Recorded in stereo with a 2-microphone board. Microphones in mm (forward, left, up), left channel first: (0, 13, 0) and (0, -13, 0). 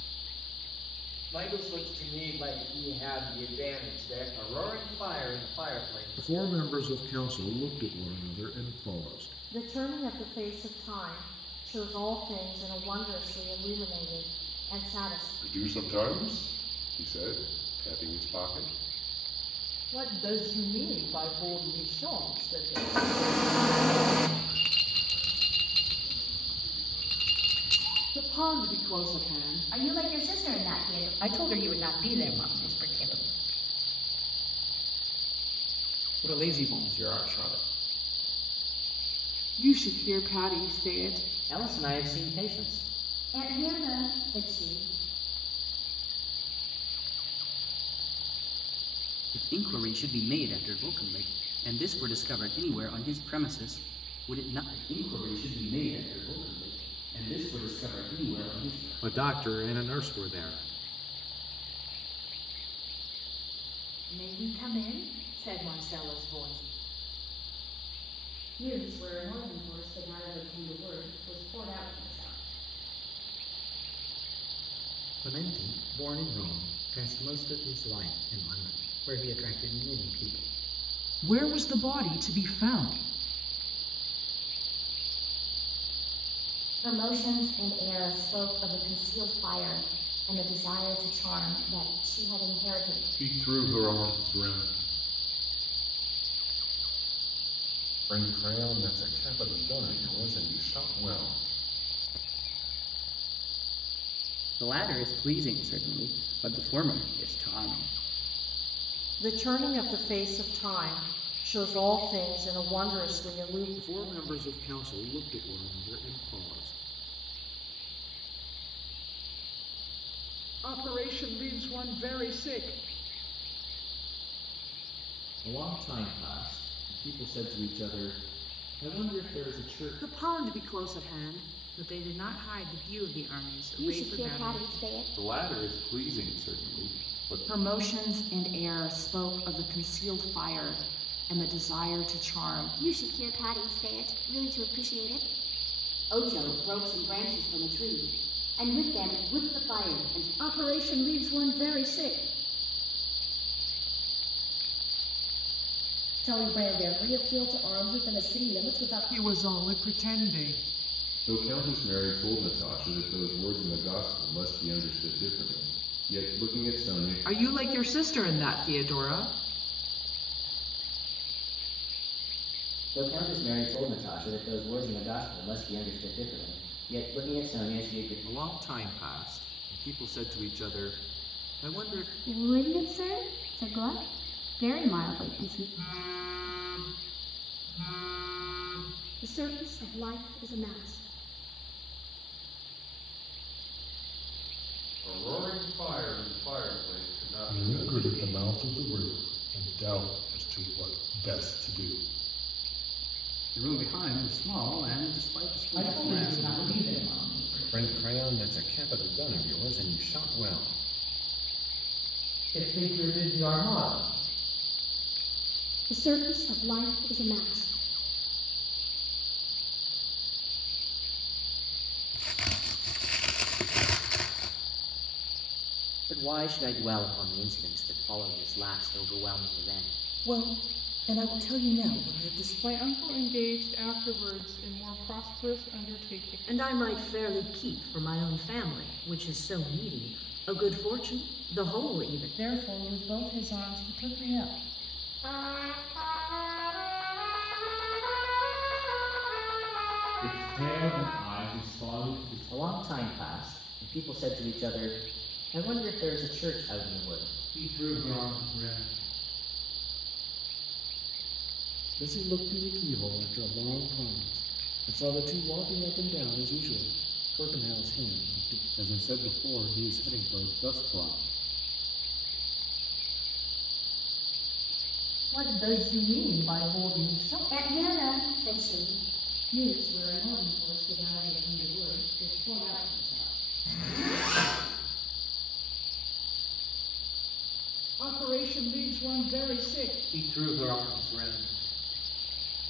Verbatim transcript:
Michaels looks to me like he had the advantage that a roaring fire in the fireplace. The four members of council looked at one another and paused. The turning of the face of time shows all things in a wondrously illuminated and satisfying. I do sometimes, he said, tapping his pocket. What does he mean by boldly chance that they... The pond will be close at hand. Are you like your sister in that, Caleb? I told her you would not be there, Mom, whispered Caleb. What a lazy bones you are, Charlotte. You should hear Patty say it. Alice and I have seen Patience. Aunt Hannah, said she. If inquiry should be made after Vulcanlake, and this were discovered anywhere on his premises, would it not? If inquiry should be made after Vulcanlake, and this were discovered anywhere on his... A doctor and a nurse were there. May we come in? Said Marcella's voice. News where a northern horse could not have obtained a word was poured out from the south. Clementi, born in Rome, passed most of his life in London, where he attracted many people. Where was the body to be found? Emotions and air spoke of a concealed fire and the desire to charm that she had inherited. She threw her arms around him. Bring crayon, that's a capital gun of yours, and you shot well. The latter is pleasing, certainly, but the former is charming. The turning of the face of time shows all things in a wondrously illuminated... The four members of council looked at one another and paused. Operation leaves one very sick. A long time passed. People said to each other, I wonder if there is a church. The pond to be close at hand. But they did not hide the view of the armies arrayed for battle. Say it. The latter is pleasing, certainly, but... Her motions and air spoke of the concealed fire and the desire to charm. You should hear Patty say it, really to appreciate it. Ocho broke some branches from a tree, and with them whipped the fire, and... Operation leaves one very sick. Talleyrand rarely appealed to arms within the city limits without... He was only pretending. Though Countess Mary told Natasha that those words in the gospel must be understood differently, yet looking at Sonia... Are you like your sister in that, Theodora? Though Countess Mary told Natasha that those words in the gospel must be understood differently, yet looking at Sonia, she agreed. A long time passed, and people said to each other, I wonder if... Wouldn't it, sir? said Gluck, very mildly and sweet. The surface of life is a mask. A roaring fire in the fireplace could not... He lingered at the mouth of the river in doubt as to what best to do. The room behind was small, and despite the split of grass and not be there, Mom. Bring crayon, that's a capital gun of yours, and you shot well. If figured in the Armada. The surface of life is a mask. But why should I dwell upon the incidents that followed this last overwhelming event? Well, and I will tell you now what I have discovered. My uncle engaged afterwards in more prosperous undertaking. And I might fairly keep for my own family, which is so needy, a good fortune, the whole even. Therefore, with both his arms, he took me up. Its hair and eyes were swallowed. A long time passed, and people said to each other, I wonder if there is a church out in the wood. He threw her arms around. Bessie looked through the keyhole after a long pause, and saw the two walking up and down as usual. Torpenhow's hand looked at... As I said before, he is heading for a dust cloud. What does you mean by boarding shop? Aunt Hannah, said she. News where a northern horse could not have obtained a word was poured out from the south. Operation leaves one very sick. He threw her arms around.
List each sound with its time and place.
1.3 s a woman speaking: 55° left (ahead or behind), 10 m
4.3 s a man speaking: 50° left (ahead or behind), 6.5 m
6.2 s a man speaking: 40° left (ahead or behind), 2 m
9.5 s a woman speaking: 10° right (ahead or behind), 4.5 m
15.4 s a man speaking: 40° left (ahead or behind), 4 m
19.9 s a woman speaking: 15° left (ahead or behind), 6 m
22.8 s a hair dryer: 20° left (ahead or behind), 2 m
24.4 s a rattle: 30° left (ahead or behind), 1.6 m
28.1 s a woman speaking: 50° left (ahead or behind), 3.5 m
29.7 s a woman speaking: 80° left, 7 m
31.2 s a woman speaking: 40° right (ahead or behind), 3 m
36.2 s a man speaking: 10° left (ahead or behind), 3 m
39.6 s a woman speaking: 10° right (ahead or behind), 1.1 m
41.5 s a man speaking: centre (ahead or behind), 3.5 m
43.3 s a woman speaking: 55° left (ahead or behind), 5 m
49.3 s a man speaking: 25° right (ahead or behind), 1.4 m
54.7 s a man speaking: 50° left (ahead or behind), 8.5 m
59.0 s a man speaking: 35° right (ahead or behind), 1.4 m
64.1 s a woman speaking: 50° left (ahead or behind), 6.5 m
68.6 s a woman speaking: 35° left (ahead or behind), 6.5 m
75.2 s a man speaking: 45° left (ahead or behind), 2 m
81.2 s a woman speaking: 25° right (ahead or behind), 1.2 m
86.8 s a woman speaking: 70° left (ahead or behind), 7 m
93.2 s a man speaking: 5° left (ahead or behind), 3.5 m
98.1 s a man speaking: 15° right (ahead or behind), 5.5 m
104.6 s a man speaking: 35° right (ahead or behind), 1.6 m
109.2 s a woman speaking: 30° right (ahead or behind), 2.5 m
113.8 s a man speaking: 10° right (ahead or behind), 1.4 m
120.6 s a woman speaking: 45° right (ahead or behind), 1.7 m
125.4 s a man speaking: 70° left (ahead or behind), 3.5 m
130.0 s a woman speaking: 35° right (ahead or behind), 1.4 m
131.8 s a woman speaking: 40° left (ahead or behind), 1.3 m
133.8 s a woman speaking: 5° right (ahead or behind), 4.5 m
135.2 s a man speaking: 50° left (ahead or behind), 3.5 m
137.5 s a woman speaking: 5° left (ahead or behind), 1.7 m
142.8 s a woman speaking: 10° left (ahead or behind), 1.4 m
146.1 s a woman speaking: 10° right (ahead or behind), 5.5 m
150.4 s a woman speaking: 20° left (ahead or behind), 5.5 m
156.2 s a woman speaking: 40° left (ahead or behind), 2 m
159.1 s a woman speaking: centre (ahead or behind), 1.0 m
161.3 s a man speaking: 25° left (ahead or behind), 4 m
167.2 s a woman speaking: 30° left (ahead or behind), 1.3 m
172.9 s a man speaking: 80° left, 9.5 m
178.2 s a man speaking: 15° left (ahead or behind), 1.1 m
182.3 s a woman speaking: 30° right (ahead or behind), 1.4 m
185.8 s a phone buzzing: 5° right (ahead or behind), 9 m
189.2 s a woman speaking: 5° right (ahead or behind), 3 m
195.0 s a man speaking: 65° left (ahead or behind), 8.5 m
197.5 s a man speaking: 25° right (ahead or behind), 4 m
203.6 s a man speaking: 25° right (ahead or behind), 4.5 m
205.8 s a woman speaking: 75° left (ahead or behind), 7 m
207.7 s a man speaking: 65° left (ahead or behind), 3 m
212.5 s a man speaking: 70° left (ahead or behind), 9 m
215.9 s a woman speaking: 20° right (ahead or behind), 3.5 m
222.1 s a crack: 60° left (ahead or behind), 0.9 m
226.1 s a man speaking: 10° right (ahead or behind), 4.5 m
230.2 s a woman speaking: 5° right (ahead or behind), 3.5 m
232.6 s a woman speaking: 5° left (ahead or behind), 3 m
236.5 s a woman speaking: 40° left (ahead or behind), 1.8 m
242.4 s a woman speaking: 60° right (ahead or behind), 2.5 m
245.2 s a trumpet: 20° left (ahead or behind), 4.5 m
250.2 s a man speaking: 80° left, 7.5 m
252.5 s a man speaking: 20° left (ahead or behind), 3 m
257.5 s a man speaking: 80° left, 10 m
262.0 s a man speaking: 15° left (ahead or behind), 3.5 m
268.8 s a man speaking: 45° right (ahead or behind), 2.5 m
275.3 s a woman speaking: 75° left (ahead or behind), 6 m
277.5 s a woman speaking: 55° left (ahead or behind), 10 m
279.5 s a woman speaking: 70° left (ahead or behind), 4 m
283.6 s a zipper: 70° left (ahead or behind), 7 m
288.0 s a woman speaking: 60° left (ahead or behind), 3.5 m
290.1 s a man speaking: 55° left (ahead or behind), 5 m